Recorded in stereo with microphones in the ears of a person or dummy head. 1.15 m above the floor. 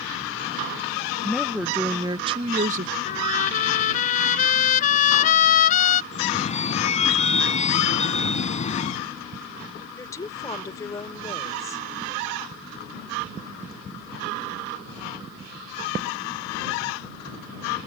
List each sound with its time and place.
1.2 s a woman speaking: 10° left (ahead or behind); by 3.0 s 40° right (ahead or behind)
3.0 s a trumpet: 50° left (ahead or behind)
6.1 s a phone ringing: 30° left (ahead or behind)
10.0 s a woman speaking: 25° left (ahead or behind)